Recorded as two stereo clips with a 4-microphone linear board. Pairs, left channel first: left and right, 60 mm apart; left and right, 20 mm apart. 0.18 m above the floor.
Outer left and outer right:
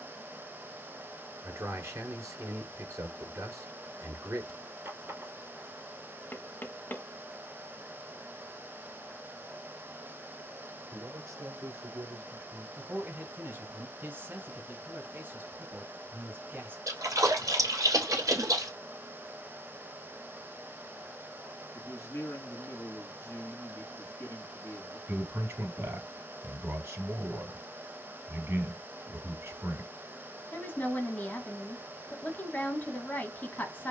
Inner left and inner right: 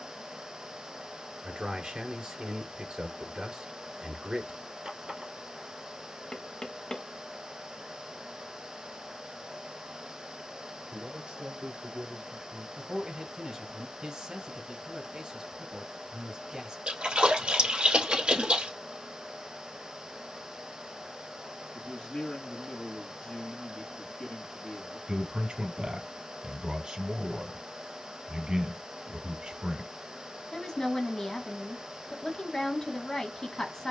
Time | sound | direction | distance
1.4 | a man speaking | 45° right (ahead or behind) | 3 m
4.8 | a running tap | 35° right (ahead or behind) | 3 m
6.3 | knocking | 30° left (ahead or behind) | 0.9 m
10.9 | a man speaking | 50° right (ahead or behind) | 2.5 m
12.8 | a man speaking | 30° right (ahead or behind) | 1.9 m
16.9 | a splash | 60° right (ahead or behind) | 2 m
21.8 | a man speaking | 45° left (ahead or behind) | 1.3 m
25.1 | a man speaking | 40° right (ahead or behind) | 3 m
30.5 | a woman speaking | 25° left (ahead or behind) | 1.4 m